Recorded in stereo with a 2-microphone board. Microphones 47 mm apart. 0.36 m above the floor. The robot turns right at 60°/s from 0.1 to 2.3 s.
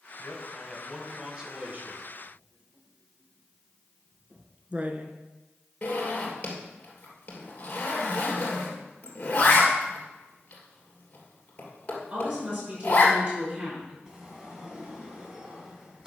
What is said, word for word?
Yep, I have one consolation. Writing. All this must be taken into account.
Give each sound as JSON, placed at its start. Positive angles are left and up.
{"t": 0.2, "sound": "a man speaking", "azimuth_deg": 135, "distance_m": 1.8}
{"t": 2.3, "sound": "writing", "side_deg": -30, "distance_m": 1.0}
{"t": 5.8, "sound": "a zipper", "side_deg": 30, "distance_m": 3.0}
{"t": 12.1, "sound": "a woman speaking", "side_deg": -35, "distance_m": 5.0}
{"t": 14.1, "sound": "a sliding door", "side_deg": -15, "distance_m": 2.0}